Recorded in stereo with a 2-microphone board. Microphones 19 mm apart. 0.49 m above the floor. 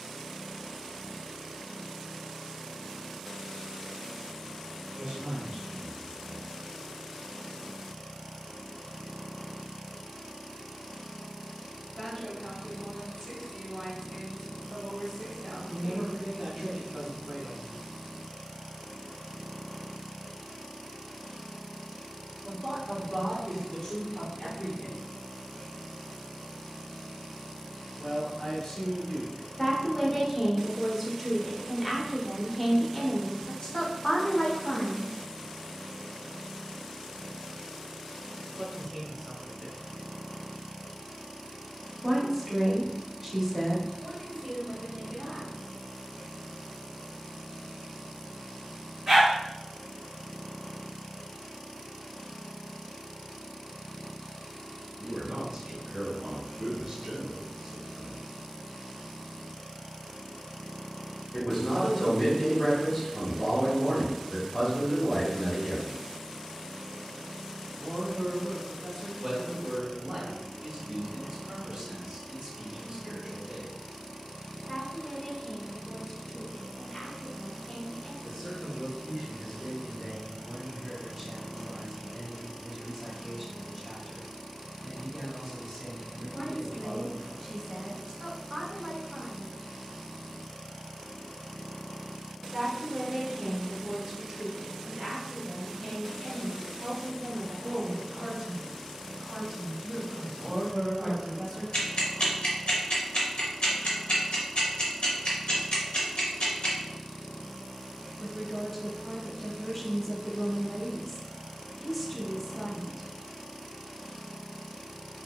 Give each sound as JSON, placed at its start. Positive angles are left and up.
{"t": 5.0, "sound": "a man speaking", "side_deg": -50, "distance_m": 1.2}
{"t": 12.0, "sound": "a woman speaking", "side_deg": 35, "distance_m": 0.9}
{"t": 15.6, "sound": "a man speaking", "side_deg": -15, "distance_m": 0.8}
{"t": 22.4, "sound": "a man speaking", "side_deg": 30, "distance_m": 1.4}
{"t": 28.0, "sound": "a man speaking", "side_deg": 30, "distance_m": 0.7}
{"t": 29.6, "sound": "a woman speaking", "side_deg": 5, "distance_m": 0.7}
{"t": 33.6, "sound": "a woman speaking", "side_deg": 45, "distance_m": 0.9}
{"t": 38.6, "sound": "a man speaking", "side_deg": 5, "distance_m": 0.8}
{"t": 42.0, "sound": "a woman speaking", "side_deg": -10, "distance_m": 0.7}
{"t": 44.0, "sound": "a woman speaking", "side_deg": -20, "distance_m": 1.2}
{"t": 49.1, "sound": "a dog barking", "side_deg": -20, "distance_m": 2.0}
{"t": 55.0, "sound": "a man speaking", "side_deg": -35, "distance_m": 0.8}
{"t": 61.3, "sound": "a man speaking", "side_deg": 25, "distance_m": 1.1}
{"t": 67.8, "sound": "a man speaking", "side_deg": 20, "distance_m": 0.9}
{"t": 69.2, "sound": "a man speaking", "side_deg": -35, "distance_m": 1.7}
{"t": 74.7, "sound": "a woman speaking", "side_deg": 30, "distance_m": 0.8}
{"t": 78.2, "sound": "a man speaking", "side_deg": 5, "distance_m": 1.5}
{"t": 80.3, "sound": "a man speaking", "side_deg": -10, "distance_m": 1.7}
{"t": 86.3, "sound": "a woman speaking", "side_deg": 10, "distance_m": 1.5}
{"t": 88.1, "sound": "a woman speaking", "side_deg": -5, "distance_m": 1.2}
{"t": 92.5, "sound": "a woman speaking", "side_deg": -20, "distance_m": 1.7}
{"t": 97.6, "sound": "a woman speaking", "side_deg": -30, "distance_m": 1.4}
{"t": 100.3, "sound": "a man speaking", "side_deg": 25, "distance_m": 1.8}
{"t": 101.7, "sound": "ticking", "side_deg": 60, "distance_m": 0.9}
{"t": 108.2, "sound": "a woman speaking", "side_deg": 5, "distance_m": 0.7}